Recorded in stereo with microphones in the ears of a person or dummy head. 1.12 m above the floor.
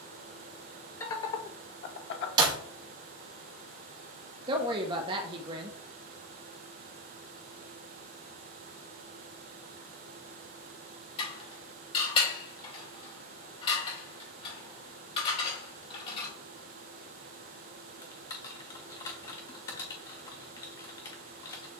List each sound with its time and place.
1.0 s laughter: 15° left (ahead or behind), 0.6 m; by 2.3 s 55° left (ahead or behind), 0.8 m
2.4 s a clap: 25° right (ahead or behind), 1.0 m
4.5 s a woman speaking: 25° right (ahead or behind), 0.5 m
11.2 s dishes clattering: 35° left (ahead or behind), 1.9 m
18.0 s typing on a keyboard: 25° left (ahead or behind), 0.9 m